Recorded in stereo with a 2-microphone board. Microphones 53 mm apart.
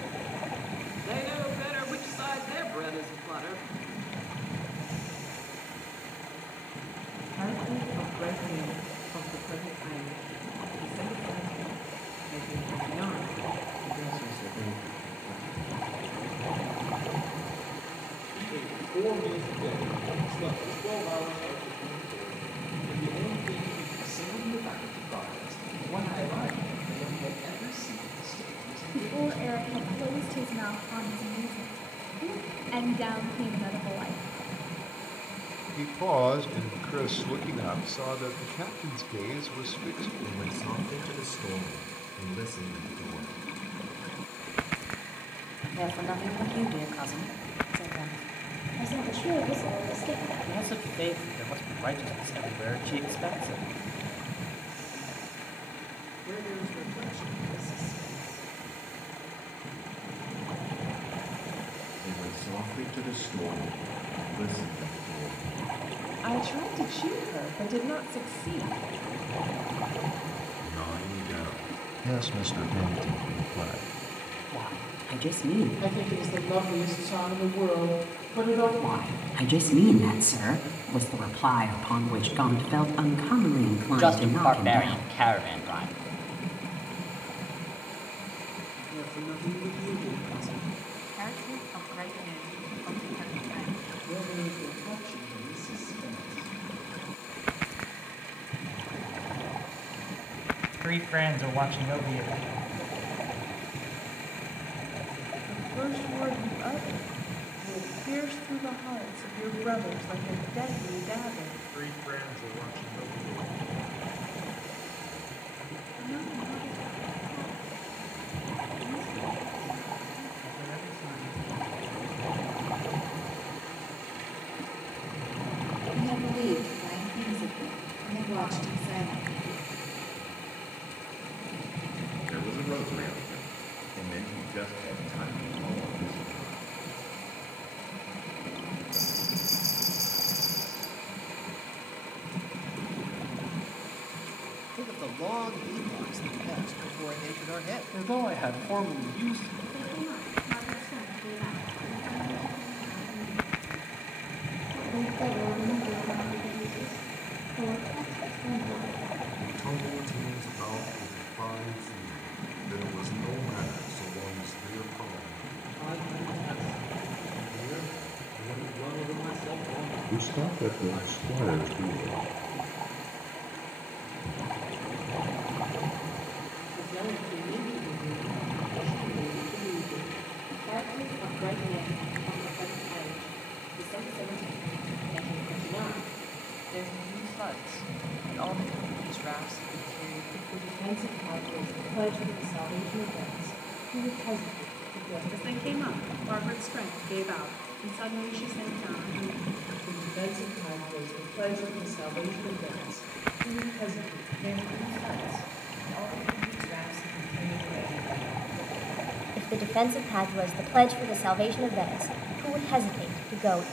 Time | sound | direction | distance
1.1 | a woman speaking | 30° right (ahead or behind) | 2.5 m
7.3 | a woman speaking | 15° left (ahead or behind) | 2.5 m
14.0 | a man speaking | 30° left (ahead or behind) | 3.5 m
18.4 | a man speaking | 75° left (ahead or behind) | 6.5 m
24.0 | a man speaking | 15° left (ahead or behind) | 10 m
28.9 | a woman speaking | 5° left (ahead or behind) | 1.4 m
35.8 | a man speaking | 20° left (ahead or behind) | 1.0 m
40.2 | a man speaking | 55° left (ahead or behind) | 2.5 m
45.6 | a woman speaking | 30° left (ahead or behind) | 1.7 m
48.8 | a woman speaking | 75° left (ahead or behind) | 7 m
50.5 | a man speaking | 30° left (ahead or behind) | 1.2 m
56.2 | a man speaking | 65° left (ahead or behind) | 3 m
62.0 | a man speaking | 30° left (ahead or behind) | 4 m
66.2 | a woman speaking | 10° left (ahead or behind) | 1.3 m
70.6 | a man speaking | 55° left (ahead or behind) | 2.5 m
72.0 | a man speaking | 15° right (ahead or behind) | 1.1 m
74.5 | a woman speaking | 35° left (ahead or behind) | 1.3 m
75.8 | a woman speaking | 75° left (ahead or behind) | 7.5 m
78.8 | a woman speaking | 40° left (ahead or behind) | 2 m
84.0 | a man speaking | 20° left (ahead or behind) | 1.2 m
88.8 | a woman speaking | 65° left (ahead or behind) | 2.5 m
91.1 | a woman speaking | 25° left (ahead or behind) | 2.5 m
94.1 | a man speaking | 65° left (ahead or behind) | 6 m
100.8 | a man speaking | 30° right (ahead or behind) | 1.1 m
105.5 | a woman speaking | 15° left (ahead or behind) | 1.3 m
111.7 | a man speaking | 65° left (ahead or behind) | 2.5 m
116.0 | a woman speaking | 60° left (ahead or behind) | 2.5 m
120.4 | a man speaking | 45° right (ahead or behind) | 4 m
126.0 | a woman speaking | 10° right (ahead or behind) | 6.5 m
132.3 | a man speaking | 55° left (ahead or behind) | 4 m
138.9 | a bell | 70° right (ahead or behind) | 1.9 m
144.8 | a man speaking | 10° left (ahead or behind) | 1.1 m
147.9 | a man speaking | 35° left (ahead or behind) | 1.8 m
149.6 | a woman speaking | 65° left (ahead or behind) | 3 m
154.7 | a woman speaking | 25° left (ahead or behind) | 6 m
159.4 | a man speaking | 50° left (ahead or behind) | 2.5 m
165.7 | a man speaking | 80° left | 6 m
170.1 | a man speaking | 55° right (ahead or behind) | 4 m
176.8 | a woman speaking | 80° left | 7 m
180.6 | a woman speaking | 75° left (ahead or behind) | 7.5 m
186.7 | a woman speaking | 20° left (ahead or behind) | 1.4 m
190.3 | a woman speaking | 25° left (ahead or behind) | 5.5 m
195.3 | a woman speaking | 15° right (ahead or behind) | 3 m
199.7 | a woman speaking | 70° left (ahead or behind) | 5.5 m
204.4 | a woman speaking | 40° right (ahead or behind) | 5 m
209.4 | a woman speaking | 20° right (ahead or behind) | 0.9 m